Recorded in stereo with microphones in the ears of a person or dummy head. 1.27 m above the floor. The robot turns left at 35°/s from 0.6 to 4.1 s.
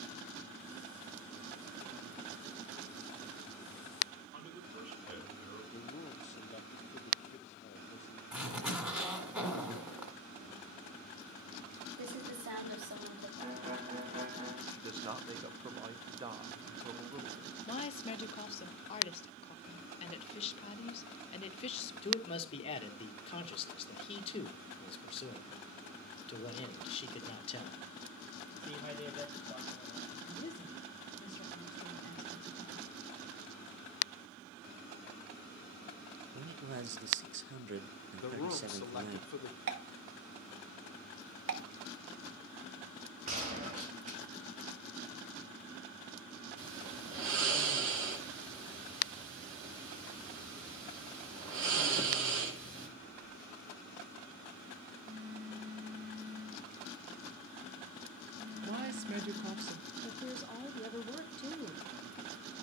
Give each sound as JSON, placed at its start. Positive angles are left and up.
{"t": 4.3, "sound": "a man speaking", "side_deg": -55, "distance_m": 6.0}
{"t": 5.7, "sound": "a man speaking", "side_deg": 30, "distance_m": 0.6}
{"t": 8.3, "sound": "a zipper", "side_deg": -10, "distance_m": 1.9}
{"t": 10.4, "sound": "typing on a keyboard", "side_deg": -80, "distance_m": 2.5}
{"t": 13.4, "sound": "a violin", "side_deg": -35, "distance_m": 1.6}
{"t": 14.7, "sound": "a man speaking", "side_deg": -25, "distance_m": 0.7}
{"t": 17.6, "sound": "a woman speaking", "side_deg": 35, "distance_m": 0.6}
{"t": 22.0, "sound": "a man speaking", "side_deg": 30, "distance_m": 1.1}
{"t": 28.6, "sound": "a man speaking", "side_deg": -45, "distance_m": 4.0}
{"t": 30.2, "sound": "a woman speaking", "side_deg": 25, "distance_m": 1.1}
{"t": 36.3, "sound": "a man speaking", "side_deg": -55, "distance_m": 0.7}
{"t": 38.2, "sound": "a man speaking", "side_deg": 75, "distance_m": 0.5}
{"t": 39.7, "sound": "a pop", "side_deg": -65, "distance_m": 1.0}
{"t": 43.3, "sound": "a gunshot", "side_deg": -40, "distance_m": 1.7}
{"t": 46.6, "sound": "snoring", "side_deg": -70, "distance_m": 2.5}
{"t": 53.0, "sound": "a phone buzzing", "side_deg": -70, "distance_m": 4.0}
{"t": 58.6, "sound": "a woman speaking", "side_deg": -50, "distance_m": 0.5}
{"t": 60.0, "sound": "a woman speaking", "side_deg": 5, "distance_m": 0.7}